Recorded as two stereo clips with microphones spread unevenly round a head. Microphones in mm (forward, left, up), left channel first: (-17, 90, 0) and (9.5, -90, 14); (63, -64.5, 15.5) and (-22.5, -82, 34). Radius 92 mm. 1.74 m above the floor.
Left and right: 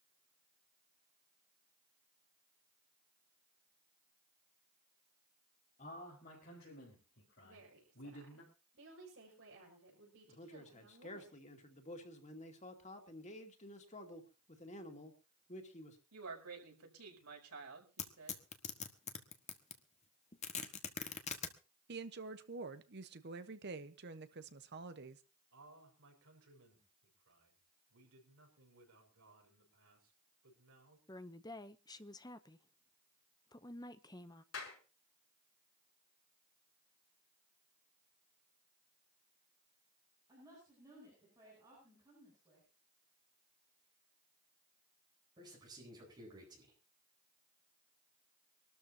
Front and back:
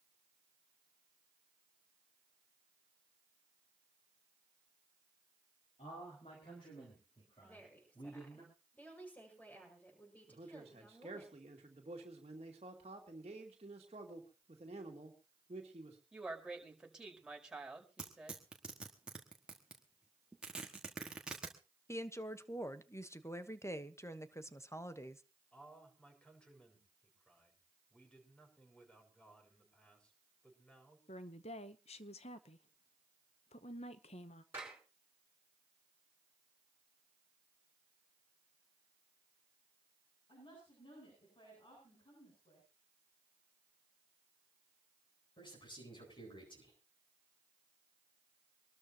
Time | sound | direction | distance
5.8 | a man speaking | 50° left | 5.5 m
7.4 | a woman speaking | 55° right | 6 m
10.3 | a man speaking | 155° left | 2.5 m
16.1 | a woman speaking | 85° right | 5 m
18.0 | tearing paper | 130° left | 1.3 m
21.9 | a woman speaking | 50° right | 1.2 m
25.5 | a man speaking | 70° right | 6.5 m
31.1 | a woman speaking | 25° left | 0.8 m
34.5 | a clap | 110° left | 5.5 m
40.3 | a woman speaking | 10° right | 9.5 m
45.4 | a man speaking | 10° right | 10 m